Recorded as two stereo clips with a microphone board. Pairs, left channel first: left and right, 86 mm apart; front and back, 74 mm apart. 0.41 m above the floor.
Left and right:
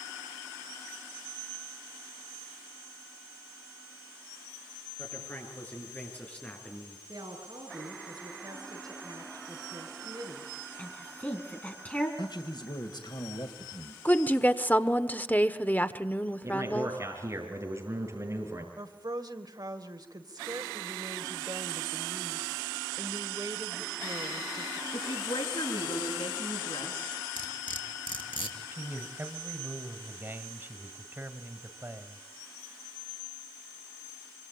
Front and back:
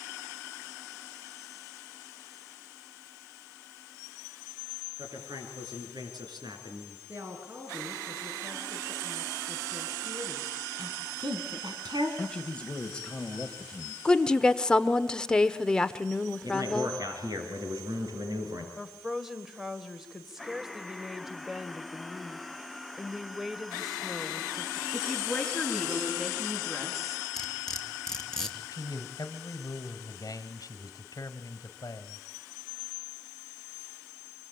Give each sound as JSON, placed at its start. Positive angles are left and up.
{"t": 5.0, "sound": "a man speaking", "azimuth_deg": 155, "distance_m": 8.5}
{"t": 7.1, "sound": "a woman speaking", "azimuth_deg": -125, "distance_m": 6.5}
{"t": 10.8, "sound": "a woman speaking", "azimuth_deg": 165, "distance_m": 4.0}
{"t": 12.2, "sound": "a man speaking", "azimuth_deg": 75, "distance_m": 1.9}
{"t": 14.1, "sound": "a woman speaking", "azimuth_deg": 60, "distance_m": 1.1}
{"t": 16.4, "sound": "a man speaking", "azimuth_deg": -140, "distance_m": 6.0}
{"t": 18.8, "sound": "a woman speaking", "azimuth_deg": -95, "distance_m": 2.0}
{"t": 24.9, "sound": "a woman speaking", "azimuth_deg": 90, "distance_m": 5.0}
{"t": 27.4, "sound": "cutlery clinking", "azimuth_deg": 80, "distance_m": 3.0}
{"t": 28.7, "sound": "a man speaking", "azimuth_deg": -30, "distance_m": 1.7}